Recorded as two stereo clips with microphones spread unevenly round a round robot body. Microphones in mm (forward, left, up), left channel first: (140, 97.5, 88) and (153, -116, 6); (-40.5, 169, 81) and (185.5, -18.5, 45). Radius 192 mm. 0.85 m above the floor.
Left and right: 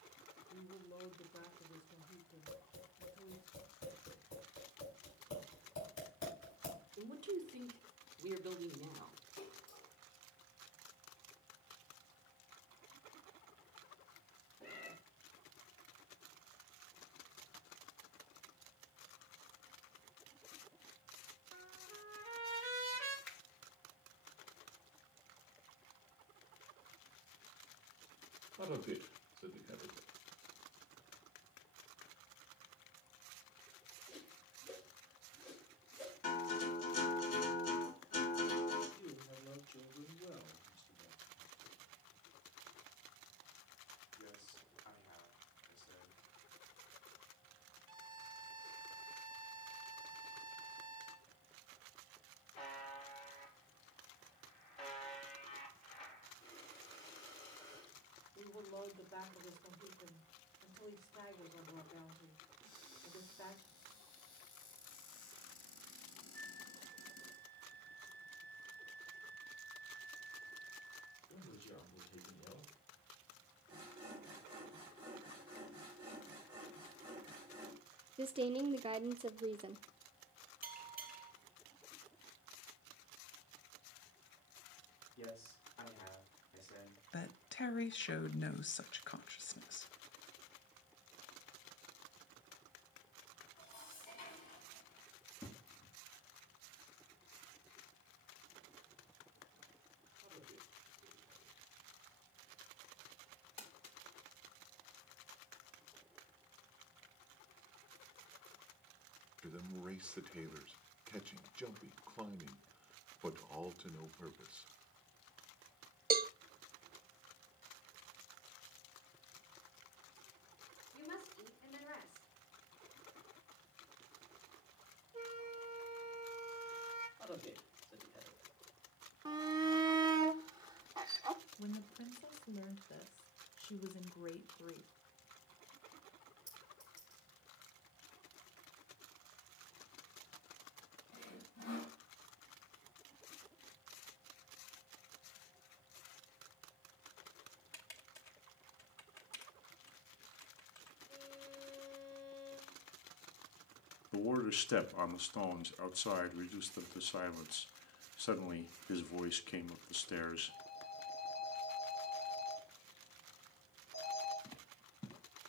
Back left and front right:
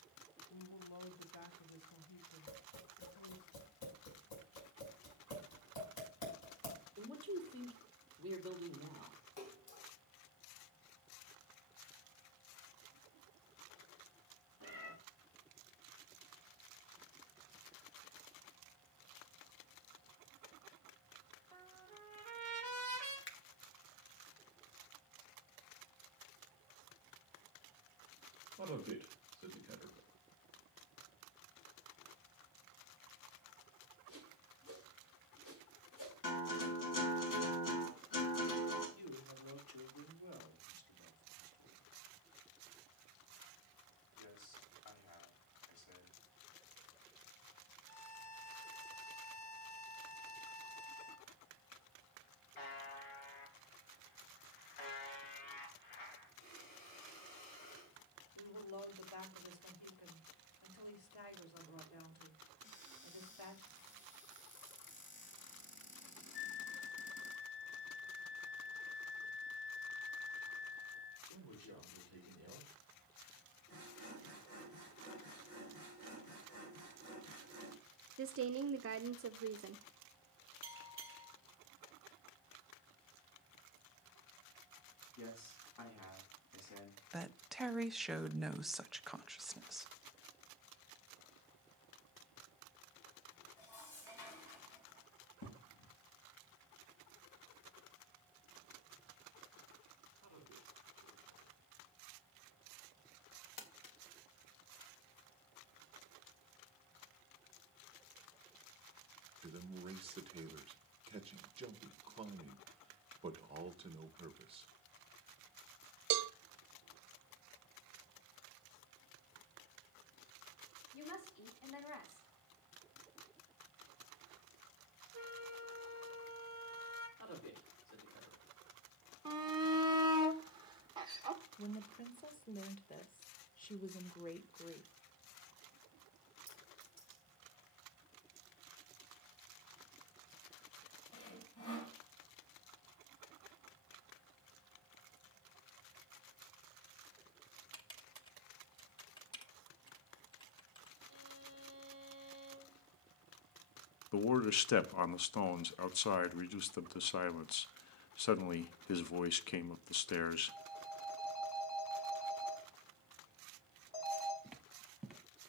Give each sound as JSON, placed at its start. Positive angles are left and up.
{"t": 0.5, "sound": "a woman speaking", "azimuth_deg": 150, "distance_m": 1.5}
{"t": 2.5, "sound": "tapping", "azimuth_deg": 135, "distance_m": 6.5}
{"t": 7.0, "sound": "a man speaking", "azimuth_deg": -115, "distance_m": 2.5}
{"t": 9.4, "sound": "a splash", "azimuth_deg": 125, "distance_m": 1.9}
{"t": 14.6, "sound": "a cat meowing", "azimuth_deg": 170, "distance_m": 6.0}
{"t": 21.5, "sound": "a trumpet", "azimuth_deg": -135, "distance_m": 3.0}
{"t": 23.3, "sound": "a finger snap", "azimuth_deg": -165, "distance_m": 0.9}
{"t": 28.6, "sound": "a man speaking", "azimuth_deg": -100, "distance_m": 1.6}
{"t": 34.1, "sound": "a whoosh", "azimuth_deg": 180, "distance_m": 5.5}
{"t": 36.2, "sound": "a guitar", "azimuth_deg": 130, "distance_m": 8.0}
{"t": 39.0, "sound": "a man speaking", "azimuth_deg": 155, "distance_m": 3.0}
{"t": 44.2, "sound": "a man speaking", "azimuth_deg": 145, "distance_m": 4.0}
{"t": 47.9, "sound": "a violin", "azimuth_deg": -135, "distance_m": 1.1}
{"t": 52.5, "sound": "a buzzer", "azimuth_deg": 160, "distance_m": 2.0}
{"t": 56.4, "sound": "breathing", "azimuth_deg": 155, "distance_m": 5.0}
{"t": 58.4, "sound": "a woman speaking", "azimuth_deg": 155, "distance_m": 3.0}
{"t": 62.6, "sound": "a cupboard door", "azimuth_deg": 90, "distance_m": 7.0}
{"t": 66.3, "sound": "a flute", "azimuth_deg": 145, "distance_m": 0.6}
{"t": 71.3, "sound": "a man speaking", "azimuth_deg": 145, "distance_m": 3.5}
{"t": 73.7, "sound": "sawing", "azimuth_deg": -155, "distance_m": 4.5}
{"t": 78.2, "sound": "a woman speaking", "azimuth_deg": -50, "distance_m": 0.6}
{"t": 80.6, "sound": "a bell", "azimuth_deg": -125, "distance_m": 2.5}
{"t": 85.2, "sound": "a man speaking", "azimuth_deg": 135, "distance_m": 8.0}
{"t": 87.1, "sound": "a woman speaking", "azimuth_deg": 45, "distance_m": 0.9}
{"t": 93.6, "sound": "dishes clattering", "azimuth_deg": 130, "distance_m": 7.0}
{"t": 95.4, "sound": "an explosion", "azimuth_deg": 165, "distance_m": 3.5}
{"t": 100.2, "sound": "a man speaking", "azimuth_deg": -145, "distance_m": 7.5}
{"t": 103.6, "sound": "crumpling", "azimuth_deg": 130, "distance_m": 2.0}
{"t": 109.4, "sound": "a man speaking", "azimuth_deg": -65, "distance_m": 0.9}
{"t": 116.1, "sound": "a cowbell", "azimuth_deg": -35, "distance_m": 0.6}
{"t": 120.9, "sound": "a woman speaking", "azimuth_deg": 130, "distance_m": 8.5}
{"t": 125.1, "sound": "a flute", "azimuth_deg": -75, "distance_m": 1.1}
{"t": 127.2, "sound": "a man speaking", "azimuth_deg": 180, "distance_m": 3.5}
{"t": 129.2, "sound": "a shout", "azimuth_deg": -95, "distance_m": 1.0}
{"t": 131.6, "sound": "a woman speaking", "azimuth_deg": 75, "distance_m": 1.2}
{"t": 136.5, "sound": "a clink", "azimuth_deg": -140, "distance_m": 6.0}
{"t": 141.1, "sound": "sawing", "azimuth_deg": 100, "distance_m": 7.0}
{"t": 147.7, "sound": "typing on a keyboard", "azimuth_deg": -155, "distance_m": 0.9}
{"t": 151.1, "sound": "a violin", "azimuth_deg": 170, "distance_m": 2.5}
{"t": 154.1, "sound": "a man speaking", "azimuth_deg": 120, "distance_m": 0.7}
{"t": 160.5, "sound": "a phone ringing", "azimuth_deg": 120, "distance_m": 7.0}
{"t": 164.4, "sound": "footsteps", "azimuth_deg": 55, "distance_m": 1.2}